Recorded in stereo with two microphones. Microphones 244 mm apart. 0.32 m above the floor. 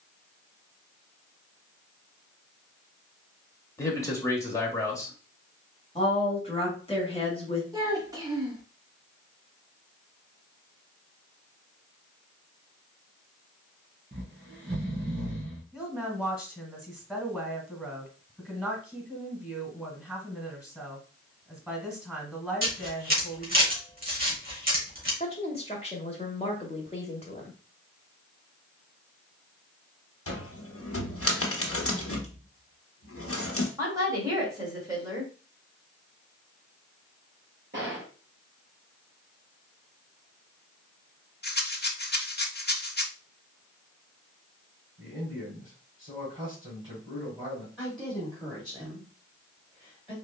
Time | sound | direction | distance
3.8 | a man speaking | 10° left (ahead or behind) | 1.2 m
6.0 | a woman speaking | 25° left (ahead or behind) | 1.7 m
7.7 | a child speaking | 15° right (ahead or behind) | 1.9 m
14.1 | snoring | 45° right (ahead or behind) | 2.5 m
15.7 | a woman speaking | centre (ahead or behind) | 1.3 m
22.6 | a camera shutter | 40° right (ahead or behind) | 2.5 m
25.2 | a woman speaking | 25° left (ahead or behind) | 0.9 m
30.3 | a cupboard door | 65° left (ahead or behind) | 1.0 m
33.8 | a woman speaking | 15° right (ahead or behind) | 1.5 m
37.7 | a gunshot | 45° right (ahead or behind) | 3 m
41.4 | a rattle | 45° left (ahead or behind) | 0.7 m
45.0 | a man speaking | 25° right (ahead or behind) | 2.5 m
47.8 | a woman speaking | centre (ahead or behind) | 1.9 m